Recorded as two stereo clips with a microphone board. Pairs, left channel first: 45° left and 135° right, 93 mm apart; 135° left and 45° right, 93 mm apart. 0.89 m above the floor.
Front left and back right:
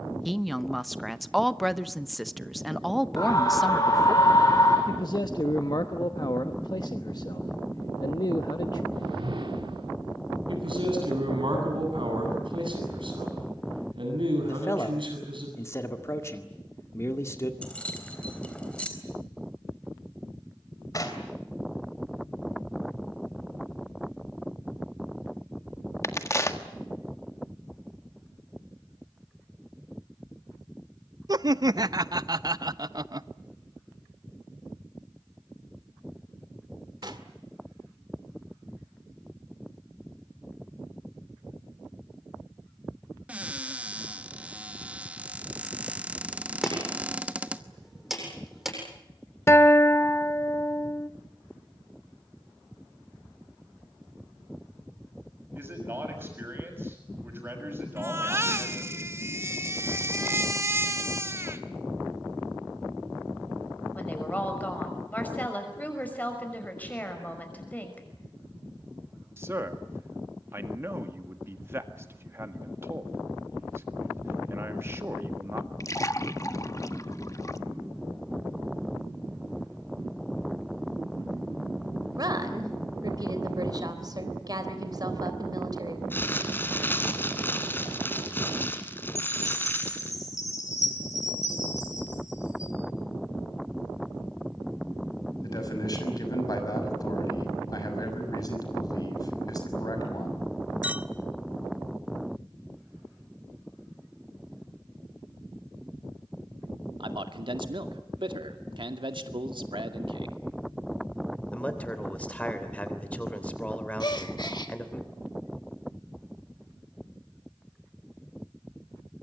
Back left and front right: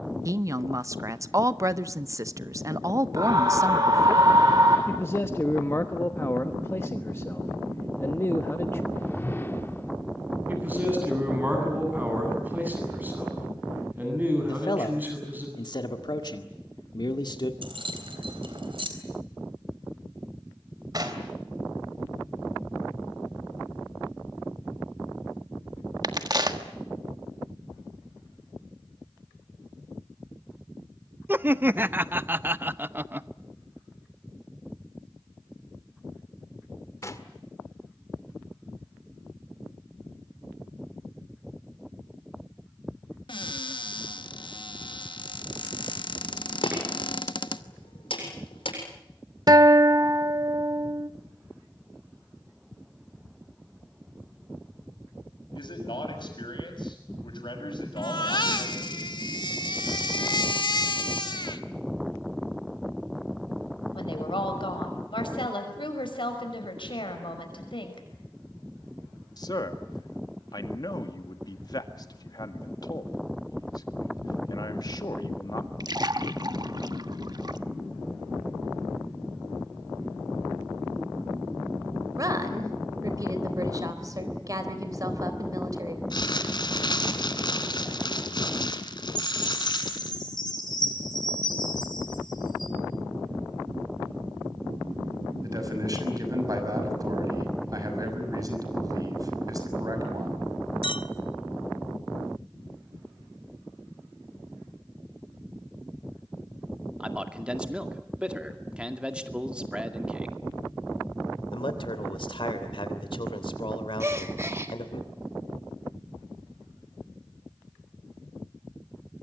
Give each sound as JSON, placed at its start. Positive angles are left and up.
{"t": 0.2, "sound": "a woman speaking", "azimuth_deg": -45, "distance_m": 0.8}
{"t": 3.2, "sound": "a scream", "azimuth_deg": 0, "distance_m": 3.5}
{"t": 4.9, "sound": "a man speaking", "azimuth_deg": 75, "distance_m": 1.0}
{"t": 8.9, "sound": "a whoosh", "azimuth_deg": -160, "distance_m": 1.1}
{"t": 10.5, "sound": "a man speaking", "azimuth_deg": -115, "distance_m": 8.0}
{"t": 14.5, "sound": "a man speaking", "azimuth_deg": 105, "distance_m": 1.9}
{"t": 17.6, "sound": "keys jangling", "azimuth_deg": -30, "distance_m": 4.0}
{"t": 20.9, "sound": "knocking", "azimuth_deg": -5, "distance_m": 3.5}
{"t": 26.0, "sound": "a crack", "azimuth_deg": -10, "distance_m": 1.6}
{"t": 31.3, "sound": "laughter", "azimuth_deg": -105, "distance_m": 0.5}
{"t": 37.0, "sound": "knocking", "azimuth_deg": -170, "distance_m": 1.8}
{"t": 43.3, "sound": "a cupboard door", "azimuth_deg": 150, "distance_m": 1.0}
{"t": 46.6, "sound": "chopping", "azimuth_deg": 140, "distance_m": 7.5}
{"t": 49.5, "sound": "a guitar", "azimuth_deg": -10, "distance_m": 0.8}
{"t": 55.5, "sound": "a man speaking", "azimuth_deg": 160, "distance_m": 6.5}
{"t": 58.0, "sound": "a baby crying", "azimuth_deg": 165, "distance_m": 1.5}
{"t": 64.0, "sound": "a woman speaking", "azimuth_deg": 115, "distance_m": 6.0}
{"t": 69.4, "sound": "a man speaking", "azimuth_deg": 170, "distance_m": 1.9}
{"t": 75.8, "sound": "a splash", "azimuth_deg": -5, "distance_m": 0.9}
{"t": 82.2, "sound": "a woman speaking", "azimuth_deg": -95, "distance_m": 3.5}
{"t": 86.1, "sound": "crumpling", "azimuth_deg": 110, "distance_m": 1.8}
{"t": 89.2, "sound": "a chime", "azimuth_deg": 100, "distance_m": 9.5}
{"t": 95.4, "sound": "a man speaking", "azimuth_deg": 0, "distance_m": 5.5}
{"t": 100.8, "sound": "a clink", "azimuth_deg": 150, "distance_m": 0.8}
{"t": 107.0, "sound": "a man speaking", "azimuth_deg": -120, "distance_m": 2.0}
{"t": 111.5, "sound": "a man speaking", "azimuth_deg": 120, "distance_m": 3.0}
{"t": 114.0, "sound": "a gasp", "azimuth_deg": 15, "distance_m": 1.7}